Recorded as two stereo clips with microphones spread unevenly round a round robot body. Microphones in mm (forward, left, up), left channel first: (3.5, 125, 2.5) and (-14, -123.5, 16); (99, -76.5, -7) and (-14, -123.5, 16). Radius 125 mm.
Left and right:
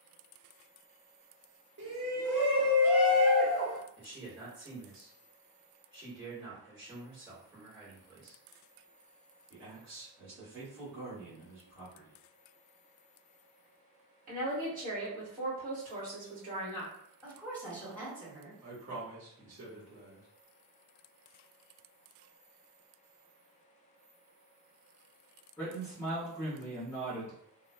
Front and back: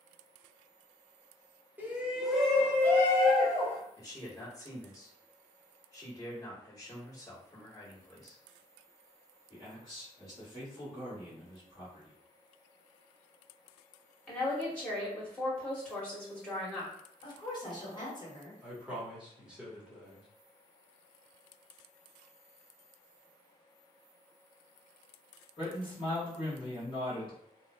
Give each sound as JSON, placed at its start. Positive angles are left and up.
{"t": 1.8, "sound": "a shout", "azimuth_deg": -75, "distance_m": 1.0}
{"t": 4.0, "sound": "a man speaking", "azimuth_deg": -20, "distance_m": 1.9}
{"t": 9.5, "sound": "a man speaking", "azimuth_deg": -5, "distance_m": 1.6}
{"t": 14.3, "sound": "a woman speaking", "azimuth_deg": -45, "distance_m": 1.7}
{"t": 17.2, "sound": "a woman speaking", "azimuth_deg": 5, "distance_m": 1.5}
{"t": 18.6, "sound": "a man speaking", "azimuth_deg": -65, "distance_m": 1.2}
{"t": 25.6, "sound": "a man speaking", "azimuth_deg": 10, "distance_m": 1.7}